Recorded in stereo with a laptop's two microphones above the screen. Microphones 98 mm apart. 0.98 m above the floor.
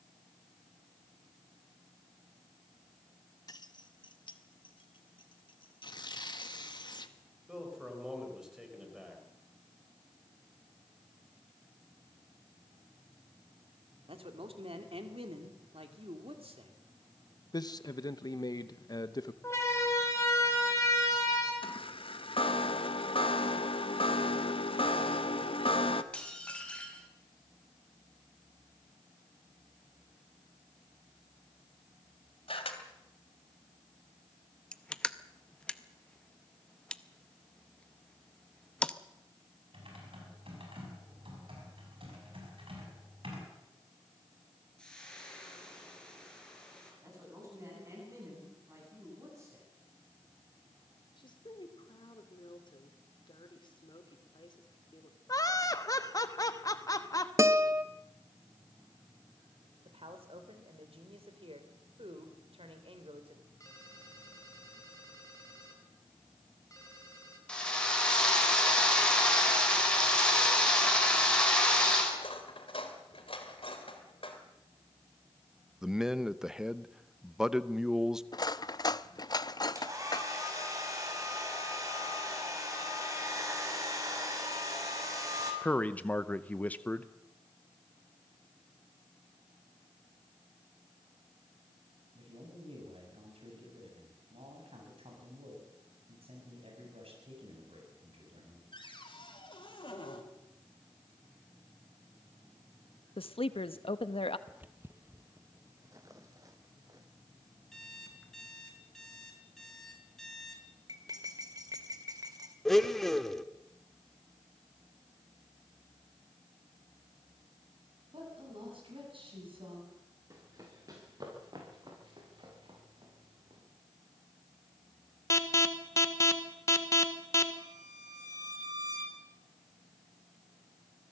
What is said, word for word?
Philip for a moment was taken aback. That's what most men and women like you would say. This evidently made a difficult... Opened and the genius appeared, who, turning angrily to the... The men at the head, butted mules... Courage, Margaret, he whispered. The sleepers opened their eyes. What a lost wretch, she saw.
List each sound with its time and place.
3.5 s keys jangling: 45° left (ahead or behind), 0.7 m; by 6.8 s 65° left (ahead or behind), 3.5 m
5.8 s tearing paper: 50° left (ahead or behind), 1.4 m
7.5 s a man speaking: 10° right (ahead or behind), 3.5 m
14.1 s a man speaking: 75° right (ahead or behind), 2.5 m
17.5 s a man speaking: 45° left (ahead or behind), 1.2 m
19.4 s a siren: 30° left (ahead or behind), 3.5 m; by 21.5 s 35° left (ahead or behind), 6 m
21.6 s a chime: 70° left (ahead or behind), 0.9 m
26.1 s dishes clattering: 10° left (ahead or behind), 4 m
32.5 s a camera shutter: 70° left (ahead or behind), 2.5 m
34.7 s crushing: 10° left (ahead or behind), 0.6 m
39.7 s typing on a keyboard: 65° right (ahead or behind), 6 m
44.8 s frying: 10° left (ahead or behind), 4.5 m
47.0 s a man speaking: 30° right (ahead or behind), 10 m
51.2 s a woman speaking: 55° left (ahead or behind), 3.5 m
55.3 s laughter: 35° left (ahead or behind), 1.1 m
57.4 s a guitar: 30° right (ahead or behind), 0.9 m
59.9 s a man speaking: 80° right, 3.5 m
63.6 s a ringtone: 35° left (ahead or behind), 3.5 m
67.5 s a drill: 10° left (ahead or behind), 5 m
72.1 s cutlery clinking: 70° left (ahead or behind), 2.5 m
75.8 s a man speaking: 5° right (ahead or behind), 0.6 m
78.3 s cutlery clinking: 45° left (ahead or behind), 0.7 m
79.8 s a hair dryer: 35° right (ahead or behind), 5.5 m
85.6 s a man speaking: 15° left (ahead or behind), 0.7 m
92.2 s a man speaking: 75° right (ahead or behind), 7.5 m
98.7 s a cupboard door: 55° left (ahead or behind), 3.5 m
103.2 s a woman speaking: 75° left (ahead or behind), 0.9 m
104.5 s footsteps: 15° right (ahead or behind), 1.0 m; by 107.1 s 40° right (ahead or behind), 2 m
107.7 s an alarm clock: 5° left (ahead or behind), 5 m
110.9 s cutlery clinking: 40° right (ahead or behind), 2 m
112.7 s a blender: 5° left (ahead or behind), 1.3 m
118.1 s a woman speaking: 65° right (ahead or behind), 8 m
120.3 s running footsteps: 35° right (ahead or behind), 6.5 m; by 123.6 s 65° right (ahead or behind), 7.5 m
125.3 s an alarm: 30° left (ahead or behind), 1.3 m
127.6 s a violin: 40° right (ahead or behind), 6.5 m